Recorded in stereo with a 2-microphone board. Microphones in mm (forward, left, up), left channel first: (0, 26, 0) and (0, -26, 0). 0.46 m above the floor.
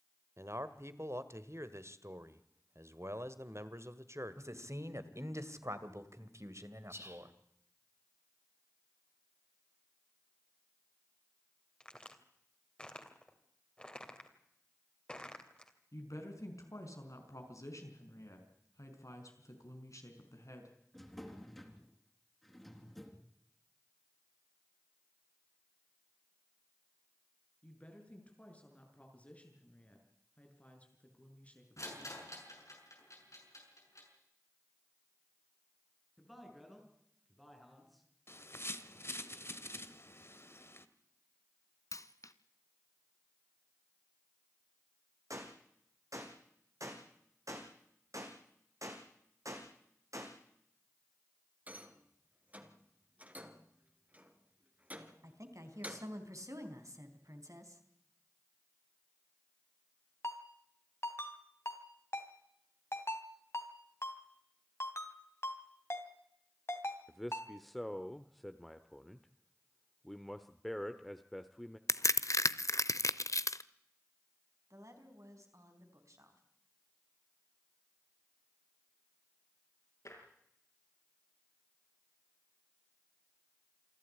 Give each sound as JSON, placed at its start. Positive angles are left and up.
{"t": 0.4, "sound": "a man speaking", "side_deg": -60, "distance_m": 1.5}
{"t": 4.4, "sound": "a man speaking", "side_deg": -65, "distance_m": 2.0}
{"t": 6.9, "sound": "whispering", "side_deg": -55, "distance_m": 3.5}
{"t": 11.8, "sound": "a crack", "side_deg": 15, "distance_m": 2.5}
{"t": 15.9, "sound": "a woman speaking", "side_deg": 70, "distance_m": 5.0}
{"t": 20.9, "sound": "a drawer", "side_deg": 0, "distance_m": 3.0}
{"t": 27.6, "sound": "a woman speaking", "side_deg": 25, "distance_m": 6.0}
{"t": 31.8, "sound": "a rattle", "side_deg": 70, "distance_m": 6.5}
{"t": 36.2, "sound": "a man speaking", "side_deg": 0, "distance_m": 7.0}
{"t": 38.3, "sound": "a bird", "side_deg": 50, "distance_m": 1.3}
{"t": 41.9, "sound": "a dropped coin", "side_deg": 80, "distance_m": 1.0}
{"t": 45.3, "sound": "a gunshot", "side_deg": -75, "distance_m": 4.0}
{"t": 51.7, "sound": "a rattle", "side_deg": -30, "distance_m": 1.8}
{"t": 55.2, "sound": "a woman speaking", "side_deg": -75, "distance_m": 3.5}
{"t": 60.2, "sound": "a ringtone", "side_deg": 50, "distance_m": 2.5}
{"t": 67.1, "sound": "a man speaking", "side_deg": 0, "distance_m": 0.9}
{"t": 71.9, "sound": "a crack", "side_deg": 70, "distance_m": 0.7}
{"t": 74.7, "sound": "a woman speaking", "side_deg": -75, "distance_m": 4.5}
{"t": 80.0, "sound": "tapping", "side_deg": 75, "distance_m": 6.5}